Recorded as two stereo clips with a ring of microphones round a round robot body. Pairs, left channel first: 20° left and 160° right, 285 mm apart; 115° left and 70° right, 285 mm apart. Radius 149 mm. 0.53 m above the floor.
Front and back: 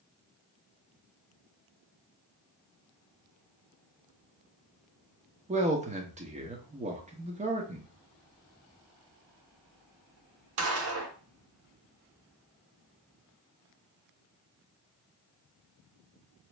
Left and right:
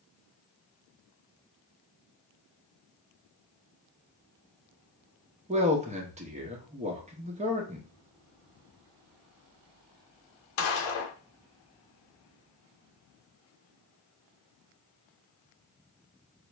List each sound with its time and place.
5.5 s a man speaking: 115° right, 0.8 m
10.6 s a gunshot: 160° left, 0.6 m